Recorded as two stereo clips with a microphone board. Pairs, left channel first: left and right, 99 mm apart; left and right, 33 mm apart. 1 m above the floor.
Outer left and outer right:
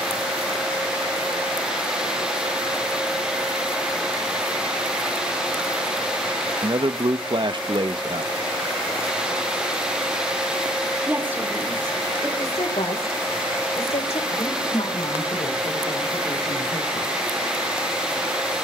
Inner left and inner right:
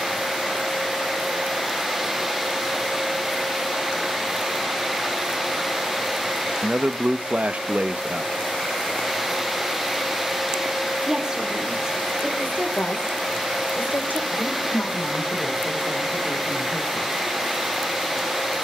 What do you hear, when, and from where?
6.6 s a man speaking: 50° right (ahead or behind), 0.7 m
11.1 s a woman speaking: 20° right (ahead or behind), 2.5 m
12.4 s a woman speaking: 80° left, 4 m
14.3 s a woman speaking: 75° left (ahead or behind), 3.5 m